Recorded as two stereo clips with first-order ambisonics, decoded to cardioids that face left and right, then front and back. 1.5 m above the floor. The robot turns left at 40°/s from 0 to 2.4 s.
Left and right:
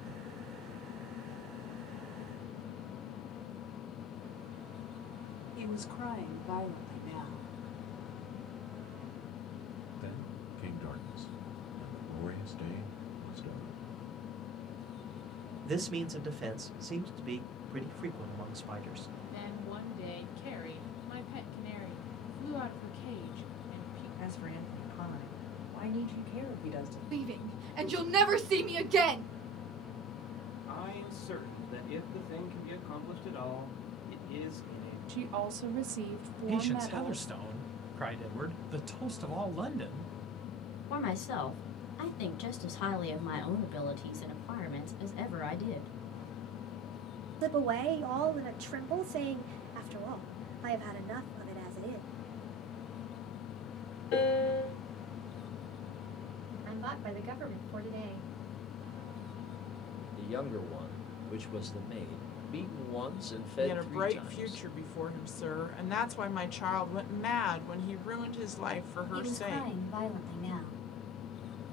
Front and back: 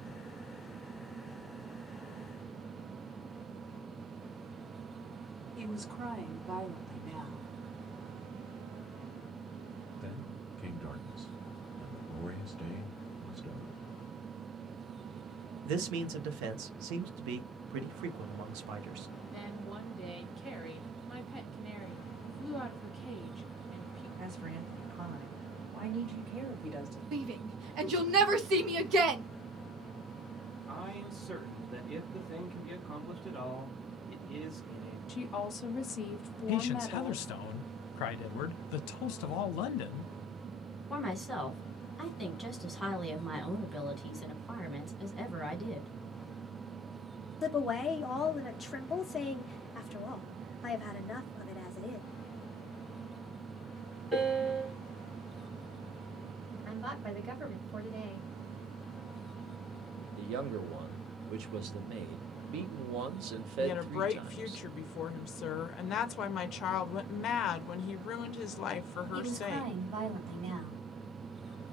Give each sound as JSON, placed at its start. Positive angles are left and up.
{"t": 5.6, "sound": "a woman speaking", "azimuth_deg": 110, "distance_m": 1.4}
{"t": 10.0, "sound": "a man speaking", "azimuth_deg": 100, "distance_m": 0.9}
{"t": 15.7, "sound": "a man speaking", "azimuth_deg": -160, "distance_m": 0.7}
{"t": 19.3, "sound": "a woman speaking", "azimuth_deg": 105, "distance_m": 1.7}
{"t": 24.2, "sound": "a woman speaking", "azimuth_deg": 115, "distance_m": 2.0}
{"t": 27.1, "sound": "a shout", "azimuth_deg": -140, "distance_m": 1.0}
{"t": 30.7, "sound": "a man speaking", "azimuth_deg": 115, "distance_m": 1.2}
{"t": 35.1, "sound": "a woman speaking", "azimuth_deg": -65, "distance_m": 0.7}
{"t": 36.5, "sound": "a man speaking", "azimuth_deg": -5, "distance_m": 0.7}
{"t": 40.9, "sound": "a woman speaking", "azimuth_deg": 95, "distance_m": 1.5}
{"t": 47.4, "sound": "a woman speaking", "azimuth_deg": -80, "distance_m": 0.9}
{"t": 54.1, "sound": "a piano", "azimuth_deg": 100, "distance_m": 1.4}
{"t": 56.6, "sound": "a woman speaking", "azimuth_deg": -115, "distance_m": 1.5}
{"t": 60.2, "sound": "a man speaking", "azimuth_deg": 150, "distance_m": 0.8}
{"t": 63.6, "sound": "a woman speaking", "azimuth_deg": 50, "distance_m": 0.5}
{"t": 69.1, "sound": "a woman speaking", "azimuth_deg": 140, "distance_m": 2.5}